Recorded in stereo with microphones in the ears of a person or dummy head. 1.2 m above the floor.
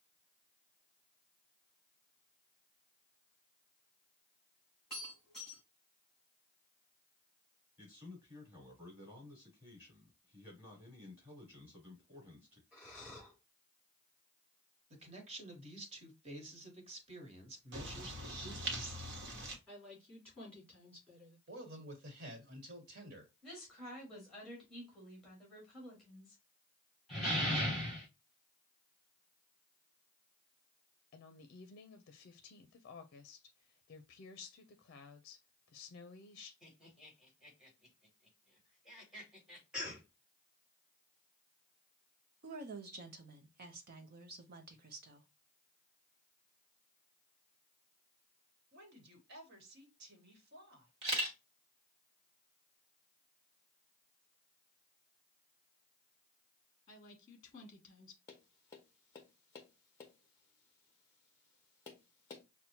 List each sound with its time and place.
4.9 s breaking glass: centre (ahead or behind), 4 m
7.8 s a man speaking: 10° right (ahead or behind), 3.5 m
12.7 s breathing: 5° right (ahead or behind), 3 m
14.9 s a man speaking: 35° right (ahead or behind), 1.3 m
17.7 s a bird: 60° right (ahead or behind), 1.1 m
19.7 s a woman speaking: 10° left (ahead or behind), 3.5 m
21.5 s a man speaking: 55° right (ahead or behind), 1.4 m
23.4 s a woman speaking: centre (ahead or behind), 2 m
27.1 s a door slam: centre (ahead or behind), 3 m
31.1 s a woman speaking: 55° left (ahead or behind), 0.5 m
36.6 s laughter: 5° right (ahead or behind), 2.5 m
39.7 s a cough: 5° right (ahead or behind), 2.5 m
42.4 s a woman speaking: 55° right (ahead or behind), 0.7 m
48.7 s a woman speaking: 60° right (ahead or behind), 1.3 m
51.0 s a camera shutter: 35° right (ahead or behind), 1.1 m
56.9 s a woman speaking: 25° left (ahead or behind), 1.0 m
58.3 s tapping: 15° left (ahead or behind), 0.6 m